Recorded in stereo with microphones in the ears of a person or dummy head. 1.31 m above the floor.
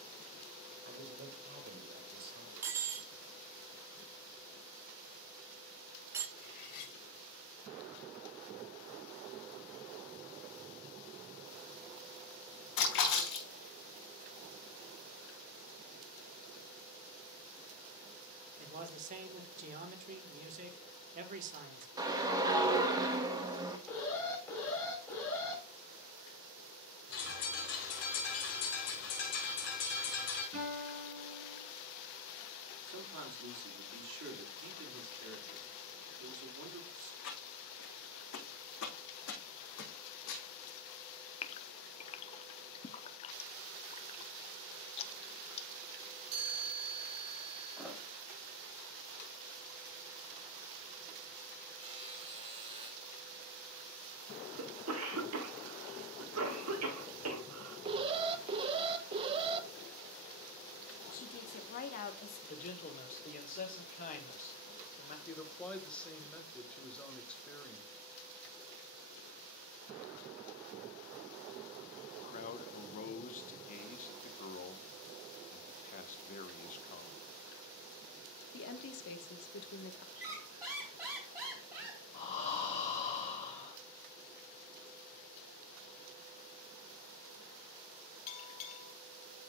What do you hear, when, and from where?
0.8 s a man speaking: 45° right (ahead or behind), 1.6 m
2.6 s cutlery clinking: 15° right (ahead or behind), 0.6 m
6.4 s cutlery clinking: 55° left (ahead or behind), 1.9 m
12.8 s a splash: 75° left (ahead or behind), 4.5 m
18.6 s a man speaking: 45° right (ahead or behind), 1.5 m
22.0 s a whoosh: 20° right (ahead or behind), 1.0 m
23.9 s an alarm: 20° left (ahead or behind), 2.5 m
27.1 s a bird: 75° left (ahead or behind), 3 m
30.5 s a guitar: 70° right (ahead or behind), 4.5 m
32.9 s a man speaking: 75° right (ahead or behind), 2.5 m
37.2 s footsteps: 70° left (ahead or behind), 4.5 m; by 40.8 s 65° left (ahead or behind), 3 m
41.4 s a gasp: 35° left (ahead or behind), 0.6 m
46.3 s a chime: 30° right (ahead or behind), 5 m
47.8 s a thud: 5° right (ahead or behind), 3.5 m
51.8 s a buzzer: 30° right (ahead or behind), 1.0 m
54.6 s a cough: 80° right, 1.7 m
57.9 s an alarm: 30° right (ahead or behind), 0.6 m
61.1 s a woman speaking: 55° left (ahead or behind), 1.0 m
62.5 s a man speaking: 45° left (ahead or behind), 1.7 m
65.3 s a man speaking: 5° left (ahead or behind), 1.4 m
72.2 s a man speaking: 50° left (ahead or behind), 0.9 m
78.5 s a woman speaking: 60° left (ahead or behind), 1.2 m
80.1 s a squeak: 20° right (ahead or behind), 3.5 m
82.1 s breathing: 45° left (ahead or behind), 4 m
88.3 s a bell: 40° left (ahead or behind), 1.4 m